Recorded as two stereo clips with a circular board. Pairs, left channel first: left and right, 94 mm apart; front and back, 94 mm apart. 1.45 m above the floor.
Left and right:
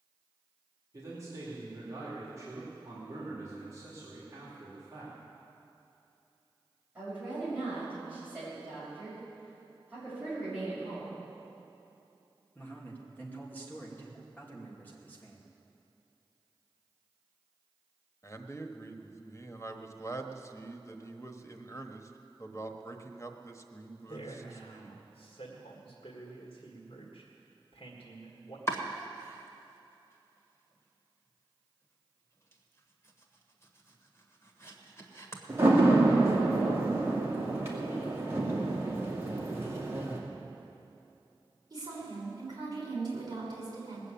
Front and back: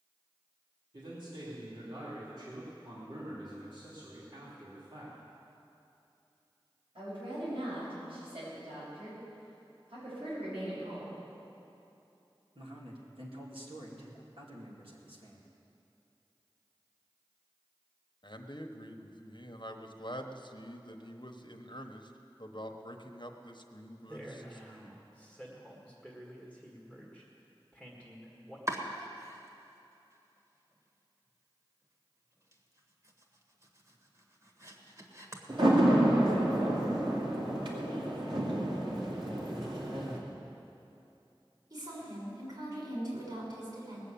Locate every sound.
0.9 s a man speaking: 145° right, 3 m
7.0 s a woman speaking: 165° right, 7 m
12.6 s a man speaking: 160° left, 2.5 m
18.2 s a man speaking: 30° left, 1.1 m
24.1 s a man speaking: 100° left, 1.7 m
28.7 s chopping: 140° left, 1.5 m
35.5 s a door slam: 150° right, 2.5 m
41.7 s a woman speaking: 140° right, 6 m